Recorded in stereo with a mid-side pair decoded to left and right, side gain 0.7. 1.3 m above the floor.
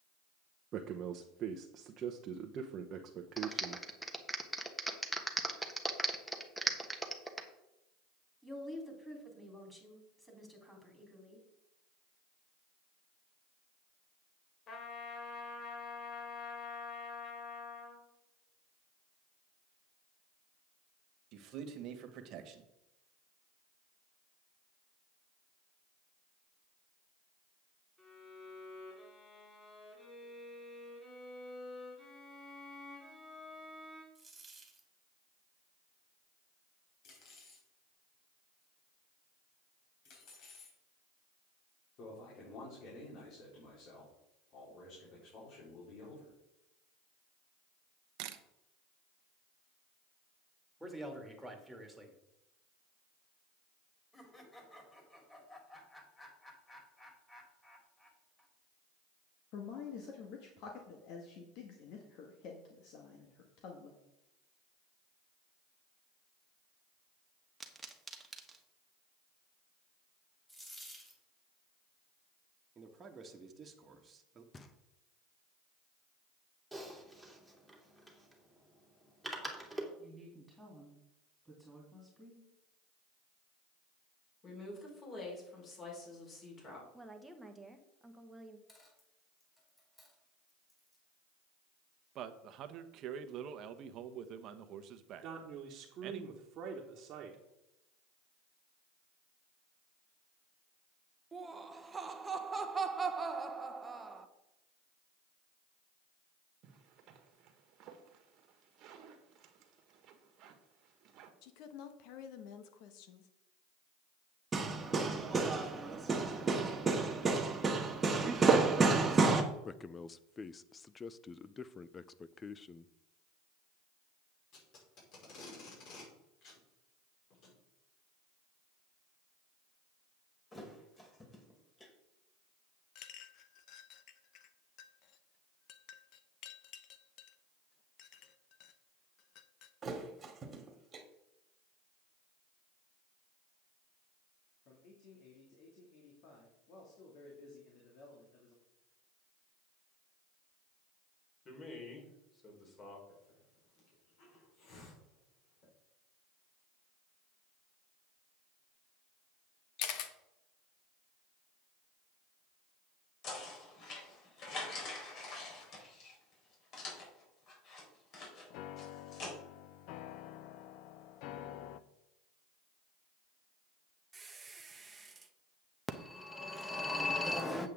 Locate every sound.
0.7 s a man speaking: 40° right, 0.9 m
3.4 s a clap: 5° right, 1.2 m
8.4 s a woman speaking: 5° left, 3.5 m
14.7 s a trumpet: 45° left, 2.5 m
21.3 s a man speaking: 55° right, 1.6 m
28.0 s a violin: 10° left, 4 m
34.1 s a dropped coin: 15° right, 2.5 m
37.0 s cutlery clinking: 55° left, 4 m
42.0 s a man speaking: 60° left, 4 m
48.2 s a camera shutter: 65° right, 0.9 m
50.8 s a man speaking: straight ahead, 2.5 m
54.1 s laughter: 15° left, 4 m
59.5 s a man speaking: 60° left, 1.6 m
67.6 s a pop: 15° right, 1.4 m
70.5 s a dropped coin: 10° left, 3 m
72.8 s a man speaking: 25° right, 1.5 m
74.5 s knocking: 25° left, 1.0 m
76.7 s typing on a keyboard: straight ahead, 2.5 m
80.0 s a woman speaking: straight ahead, 3 m
84.4 s a woman speaking: 35° left, 4.5 m
86.9 s a woman speaking: 5° right, 1.4 m
88.7 s a dropped coin: 15° left, 4 m
92.2 s a man speaking: 50° right, 1.0 m
95.2 s a man speaking: 45° right, 1.5 m
101.3 s laughter: 20° right, 1.1 m
106.6 s a zipper: 55° right, 1.5 m
111.4 s a woman speaking: 65° left, 1.3 m
114.5 s hammering: 20° right, 1.4 m
119.7 s a man speaking: 25° left, 0.5 m
124.5 s tape being pulled: 55° left, 5 m
130.5 s a thud: 20° left, 2.5 m
132.9 s a clink: 60° left, 0.8 m
139.8 s a thud: 25° right, 1.9 m
144.7 s a man speaking: 60° left, 2.5 m
151.4 s a man speaking: 35° left, 4 m
153.1 s a hiss: 60° left, 4 m
159.8 s a camera shutter: 65° left, 1.1 m
163.2 s knocking: 50° left, 4 m
168.5 s a piano: 70° left, 0.5 m
174.1 s a squeak: 15° right, 1.0 m
175.9 s a phone ringing: 10° left, 0.9 m